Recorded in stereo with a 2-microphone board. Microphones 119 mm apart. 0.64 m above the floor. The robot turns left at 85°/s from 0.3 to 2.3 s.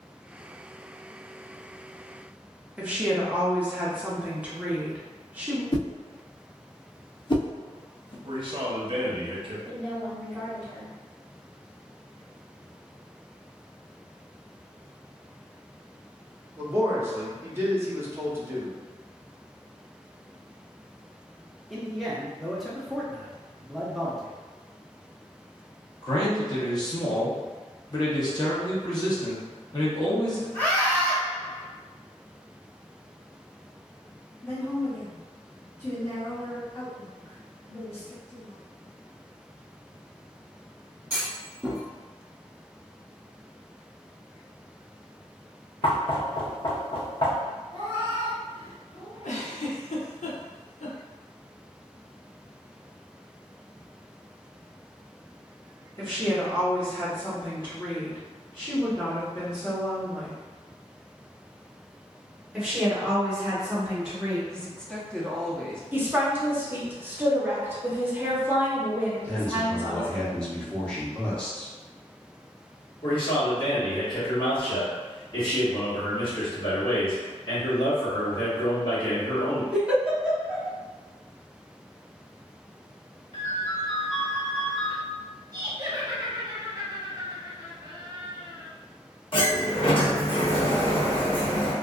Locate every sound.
2.8 s a woman speaking: 10° right (ahead or behind), 0.6 m
5.7 s a whoosh: 40° left (ahead or behind), 0.5 m
8.2 s a man speaking: 45° right (ahead or behind), 0.7 m
9.7 s a woman speaking: centre (ahead or behind), 0.9 m
16.6 s a man speaking: 20° right (ahead or behind), 0.7 m
21.7 s a man speaking: centre (ahead or behind), 0.6 m
26.0 s a man speaking: 35° left (ahead or behind), 0.9 m
30.6 s a scream: 15° left (ahead or behind), 0.8 m
34.4 s a woman speaking: 25° left (ahead or behind), 1.1 m
41.1 s a clunk: 15° right (ahead or behind), 1.5 m
45.8 s knocking: 45° left (ahead or behind), 0.5 m
47.7 s a cat meowing: 45° left (ahead or behind), 1.0 m
49.2 s a giggle: 90° left, 0.5 m
56.0 s a woman speaking: 45° left (ahead or behind), 1.3 m
62.5 s a woman speaking: 10° right (ahead or behind), 1.1 m
64.5 s a woman speaking: 5° left (ahead or behind), 0.7 m
65.9 s a woman speaking: 15° right (ahead or behind), 0.7 m
69.3 s a man speaking: 10° left (ahead or behind), 0.9 m
73.0 s a man speaking: 40° left (ahead or behind), 1.5 m
79.7 s a giggle: 10° right (ahead or behind), 0.8 m
83.3 s a ringtone: 65° left (ahead or behind), 1.3 m
85.5 s laughter: 35° right (ahead or behind), 0.9 m
89.3 s a sliding door: 45° left (ahead or behind), 0.7 m